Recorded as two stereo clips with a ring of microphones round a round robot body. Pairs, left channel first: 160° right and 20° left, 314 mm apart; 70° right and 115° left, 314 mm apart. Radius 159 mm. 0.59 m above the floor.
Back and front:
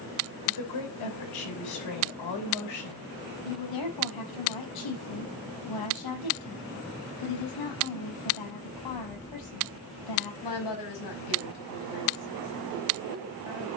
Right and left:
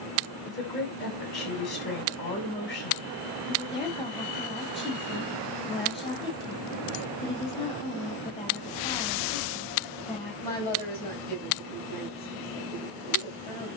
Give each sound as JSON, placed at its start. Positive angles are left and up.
{"t": 0.5, "sound": "a woman speaking", "azimuth_deg": -125, "distance_m": 5.5}
{"t": 3.5, "sound": "a woman speaking", "azimuth_deg": -140, "distance_m": 5.5}
{"t": 10.4, "sound": "a woman speaking", "azimuth_deg": -130, "distance_m": 5.5}